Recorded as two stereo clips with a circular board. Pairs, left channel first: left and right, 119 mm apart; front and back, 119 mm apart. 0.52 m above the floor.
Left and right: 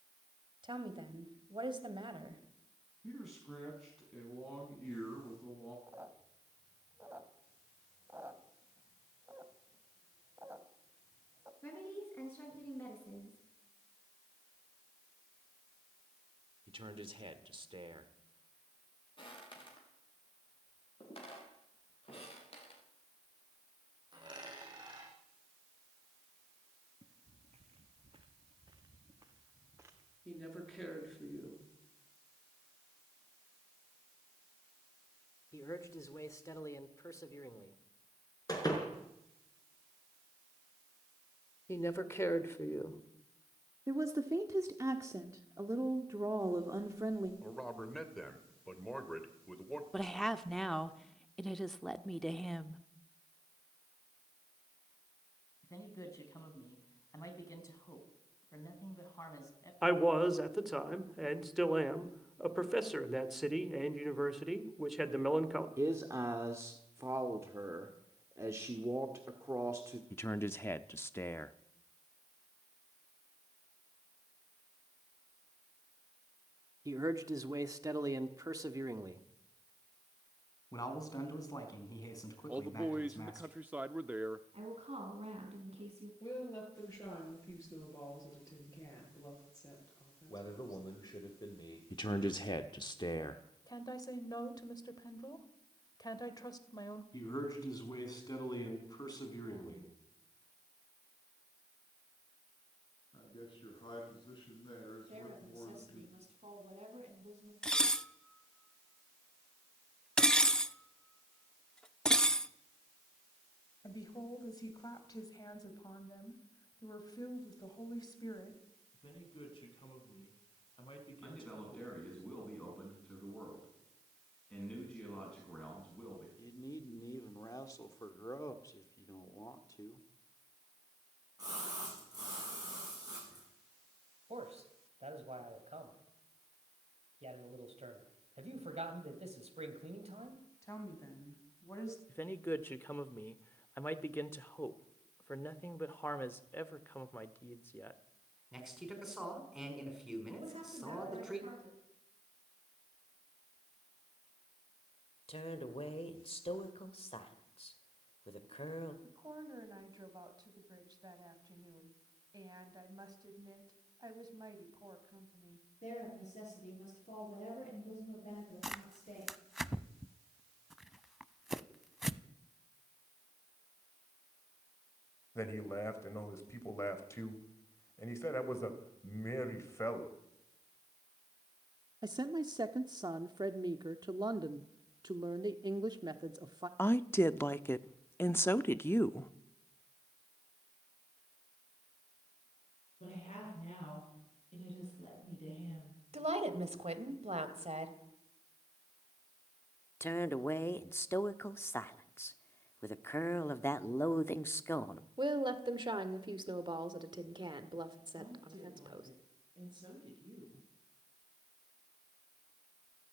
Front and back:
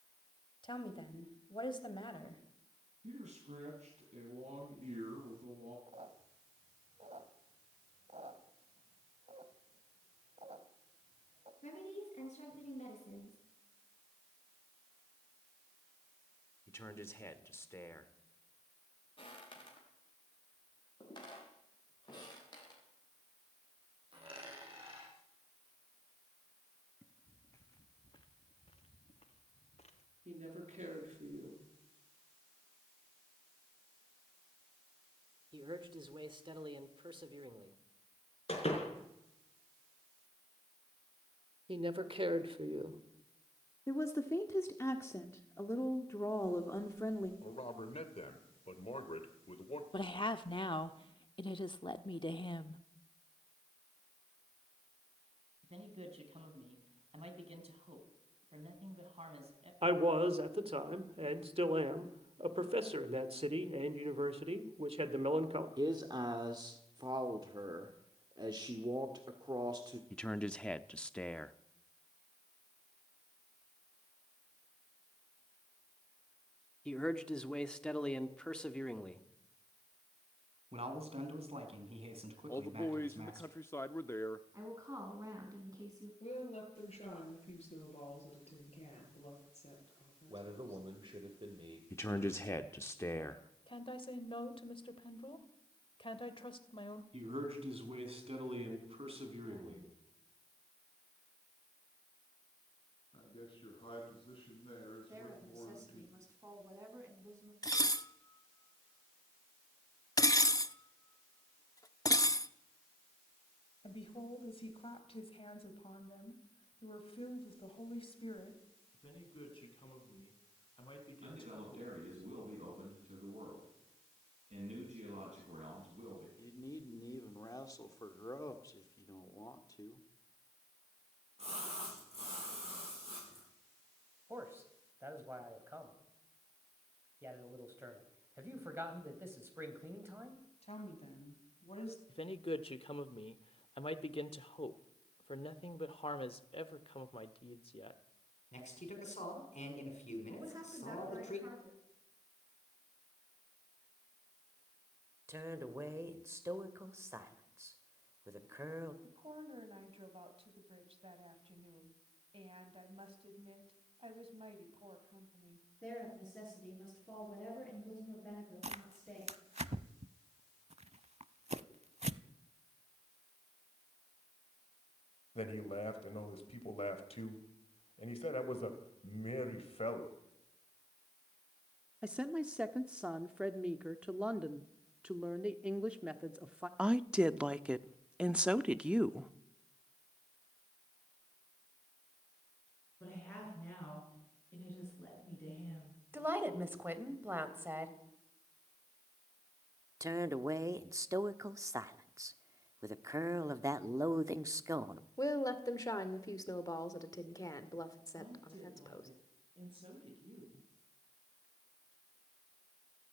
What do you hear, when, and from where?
0.6 s a woman speaking: 45° right, 3 m
3.0 s a man speaking: straight behind, 4 m
5.9 s a squeak: 165° right, 1.8 m
11.6 s a woman speaking: 20° left, 7.5 m
16.7 s a man speaking: 65° right, 2 m
19.2 s footsteps: 45° left, 7.5 m; by 22.8 s 55° left, 9.5 m
24.1 s a dropped coin: 140° right, 8.5 m
27.0 s footsteps: 85° right, 2.0 m; by 30.1 s 20° right, 4 m
30.2 s a woman speaking: straight behind, 7 m
35.5 s a man speaking: 145° left, 1.7 m
38.5 s a door slam: 30° left, 5 m
41.7 s a woman speaking: 155° left, 1.8 m
43.9 s a woman speaking: 45° right, 1.4 m
47.4 s a man speaking: 5° left, 2.5 m
49.9 s a woman speaking: 5° left, 0.9 m
55.6 s a man speaking: 155° left, 4 m
59.8 s a man speaking: straight behind, 1.8 m
65.8 s a man speaking: 145° right, 1.6 m
70.1 s a man speaking: 65° left, 0.6 m
76.8 s a man speaking: 75° right, 1.3 m
80.7 s a man speaking: 150° left, 4 m
82.5 s a man speaking: 30° right, 0.7 m
84.5 s a woman speaking: 120° right, 4 m
86.2 s a woman speaking: 30° left, 8.5 m
90.3 s a man speaking: 140° left, 2 m
91.9 s a man speaking: 60° left, 1.0 m
93.7 s a woman speaking: 35° left, 2 m
97.1 s a man speaking: 145° left, 5.5 m
103.1 s a man speaking: 45° left, 5.5 m
105.1 s a woman speaking: 115° right, 5 m
107.6 s dishes clattering: 15° left, 0.7 m
113.8 s a woman speaking: 35° left, 3 m
118.9 s a man speaking: 45° left, 5 m
121.2 s a man speaking: 175° left, 6 m
126.4 s a man speaking: 45° left, 1.6 m
131.4 s a splash: 150° right, 9.5 m
134.3 s a man speaking: 110° right, 3 m
140.6 s a woman speaking: 25° left, 4 m
142.1 s a man speaking: 20° left, 1.1 m
148.5 s a man speaking: straight ahead, 5.5 m
150.4 s a woman speaking: 120° right, 7 m
155.3 s a woman speaking: 115° left, 1.8 m
159.0 s a woman speaking: 145° right, 3.5 m
165.8 s a woman speaking: 70° left, 8.5 m
168.6 s tearing paper: straight behind, 0.6 m
175.3 s a man speaking: 25° left, 3 m
182.0 s a woman speaking: 105° right, 1.0 m
186.8 s a woman speaking: 115° left, 0.7 m
193.0 s a woman speaking: 70° left, 8.5 m
196.1 s a woman speaking: 110° right, 2.5 m
200.0 s a woman speaking: 140° left, 0.9 m
205.2 s a woman speaking: 50° right, 2 m
208.2 s a woman speaking: 140° right, 7 m